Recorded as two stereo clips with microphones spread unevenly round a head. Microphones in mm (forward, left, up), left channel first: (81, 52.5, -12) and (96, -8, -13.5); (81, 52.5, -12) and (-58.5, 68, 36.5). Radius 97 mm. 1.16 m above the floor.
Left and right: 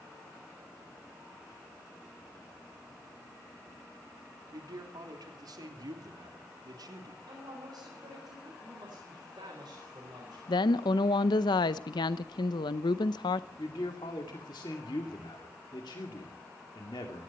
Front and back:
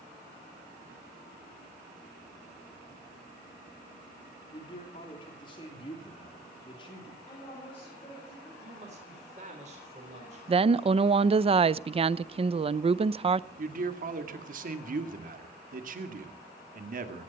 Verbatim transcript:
We didn't know to take the same view that you did. Then Onawanda's eyes began to kindle, and Reuben's heart... Your dear father took the same view of the matter that you do, and never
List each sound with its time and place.
4.5 s a man speaking: 65° right, 3 m
7.2 s a woman speaking: 70° right, 8.5 m
8.6 s a man speaking: 130° right, 4 m
10.5 s a woman speaking: 120° left, 0.6 m
13.6 s a man speaking: 150° left, 2 m